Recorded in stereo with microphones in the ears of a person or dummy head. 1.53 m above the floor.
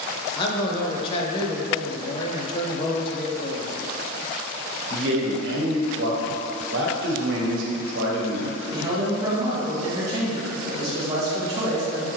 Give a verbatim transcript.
I'm going to go to Chattanooga to bring the word and turn it over to the authority. Yet any Baptist ministry try to do that. We held them for a month with interchangeable. This was less of a choice.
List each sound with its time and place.
0.3 s a man speaking: 25° left (ahead or behind), 0.6 m
4.9 s a man speaking: 70° right (ahead or behind), 1.0 m
8.7 s a man speaking: 15° right (ahead or behind), 0.8 m